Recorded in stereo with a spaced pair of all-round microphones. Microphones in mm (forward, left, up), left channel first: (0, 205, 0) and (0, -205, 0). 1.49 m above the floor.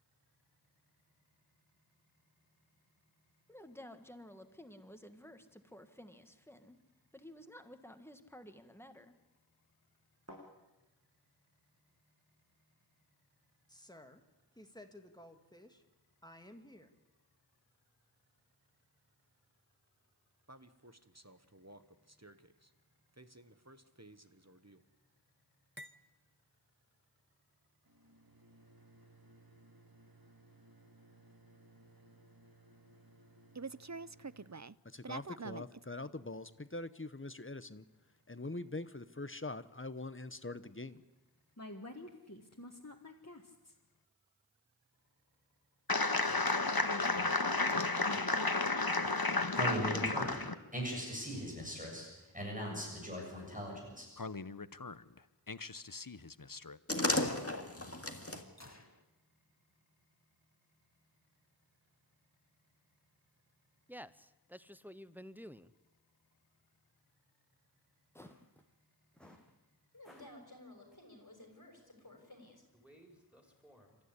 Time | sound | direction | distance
3.5 | a woman speaking | 5° left (ahead or behind) | 1.5 m
10.3 | a thud | 35° right (ahead or behind) | 7 m
13.7 | a woman speaking | 10° left (ahead or behind) | 1.9 m
20.5 | a man speaking | 40° right (ahead or behind) | 1.3 m
25.8 | cutlery clinking | 30° right (ahead or behind) | 0.7 m
27.9 | a microwave | 55° right (ahead or behind) | 1.9 m
33.5 | a woman speaking | 45° right (ahead or behind) | 0.5 m
34.9 | a man speaking | 30° left (ahead or behind) | 0.9 m
41.6 | a woman speaking | 40° left (ahead or behind) | 1.5 m
45.9 | a clap | 60° left (ahead or behind) | 1.1 m
49.5 | a man speaking | 20° right (ahead or behind) | 7 m
54.2 | a man speaking | 55° left (ahead or behind) | 0.8 m
56.9 | a door slam | 35° left (ahead or behind) | 1.8 m
58.6 | a gunshot | 40° left (ahead or behind) | 1.6 m
63.9 | a man speaking | 5° right (ahead or behind) | 0.7 m
68.2 | footsteps | 5° left (ahead or behind) | 2.0 m
69.9 | a woman speaking | 45° left (ahead or behind) | 6 m
72.7 | a man speaking | 5° right (ahead or behind) | 4.5 m